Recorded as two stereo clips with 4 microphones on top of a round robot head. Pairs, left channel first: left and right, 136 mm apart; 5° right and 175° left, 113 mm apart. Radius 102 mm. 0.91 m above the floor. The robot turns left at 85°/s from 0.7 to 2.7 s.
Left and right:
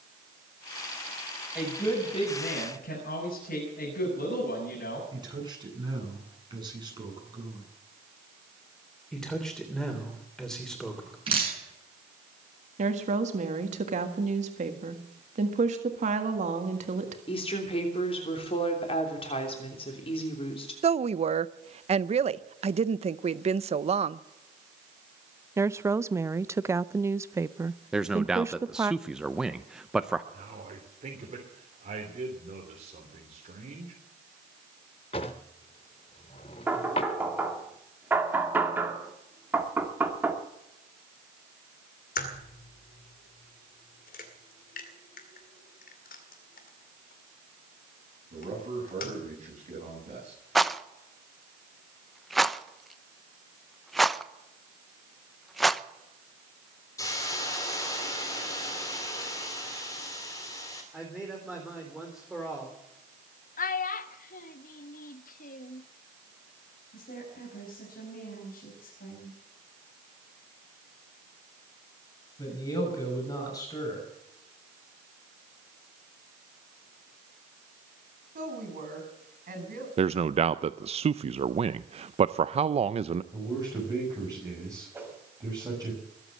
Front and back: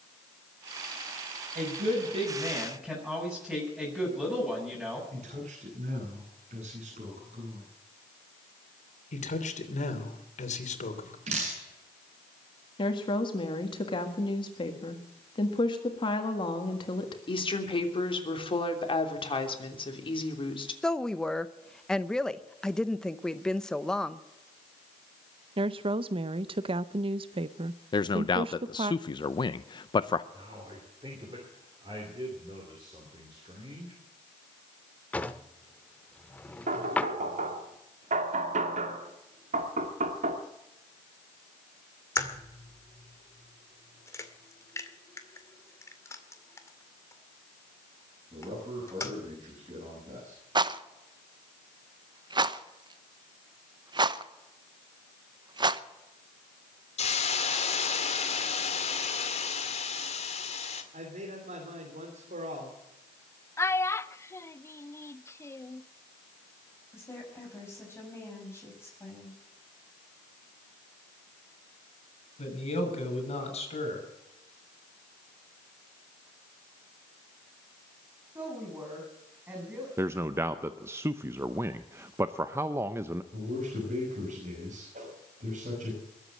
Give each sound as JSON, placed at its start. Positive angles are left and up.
{"t": 1.6, "sound": "a woman speaking", "azimuth_deg": 180, "distance_m": 7.0}
{"t": 5.1, "sound": "a man speaking", "azimuth_deg": -145, "distance_m": 9.0}
{"t": 9.1, "sound": "a man speaking", "azimuth_deg": 5, "distance_m": 3.0}
{"t": 11.3, "sound": "dripping", "azimuth_deg": -140, "distance_m": 7.0}
{"t": 12.8, "sound": "a woman speaking", "azimuth_deg": -55, "distance_m": 1.7}
{"t": 17.3, "sound": "a woman speaking", "azimuth_deg": 35, "distance_m": 3.0}
{"t": 20.8, "sound": "a woman speaking", "azimuth_deg": -90, "distance_m": 0.7}
{"t": 25.6, "sound": "a woman speaking", "azimuth_deg": -160, "distance_m": 0.6}
{"t": 27.9, "sound": "a man speaking", "azimuth_deg": -5, "distance_m": 0.6}
{"t": 30.3, "sound": "a man speaking", "azimuth_deg": -125, "distance_m": 3.0}
{"t": 35.1, "sound": "a drawer", "azimuth_deg": 65, "distance_m": 0.6}
{"t": 36.7, "sound": "knocking", "azimuth_deg": -165, "distance_m": 2.0}
{"t": 42.2, "sound": "a crack", "azimuth_deg": 60, "distance_m": 2.5}
{"t": 48.3, "sound": "a man speaking", "azimuth_deg": -125, "distance_m": 8.5}
{"t": 50.5, "sound": "a rattle", "azimuth_deg": 180, "distance_m": 0.9}
{"t": 57.0, "sound": "a hiss", "azimuth_deg": 20, "distance_m": 2.5}
{"t": 60.9, "sound": "a man speaking", "azimuth_deg": -175, "distance_m": 3.5}
{"t": 63.6, "sound": "a child speaking", "azimuth_deg": 65, "distance_m": 1.0}
{"t": 66.9, "sound": "a woman speaking", "azimuth_deg": 65, "distance_m": 5.0}
{"t": 72.4, "sound": "a man speaking", "azimuth_deg": 20, "distance_m": 6.5}
{"t": 78.3, "sound": "a woman speaking", "azimuth_deg": -105, "distance_m": 6.0}
{"t": 80.0, "sound": "a man speaking", "azimuth_deg": -120, "distance_m": 0.5}
{"t": 83.3, "sound": "a man speaking", "azimuth_deg": -155, "distance_m": 6.5}
{"t": 84.9, "sound": "a whoosh", "azimuth_deg": -165, "distance_m": 5.0}